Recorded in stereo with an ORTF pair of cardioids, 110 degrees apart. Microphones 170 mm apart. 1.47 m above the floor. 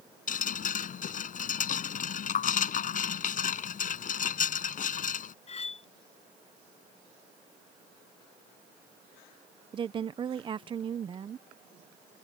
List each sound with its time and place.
0.3 s dripping: 50° left
5.5 s cutlery clinking: 40° left
9.7 s a woman speaking: 30° right